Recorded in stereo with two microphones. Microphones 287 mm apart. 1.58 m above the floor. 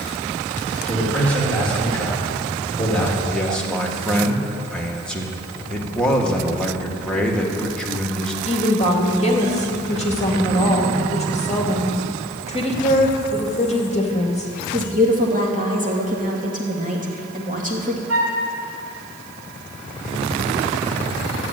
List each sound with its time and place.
0.9 s a man speaking: 5° left (ahead or behind), 3.5 m
3.3 s a man speaking: 5° left (ahead or behind), 1.7 m
8.4 s a woman speaking: 20° left (ahead or behind), 2 m
14.7 s a woman speaking: 25° right (ahead or behind), 2.5 m
18.1 s a flute: 60° right (ahead or behind), 2 m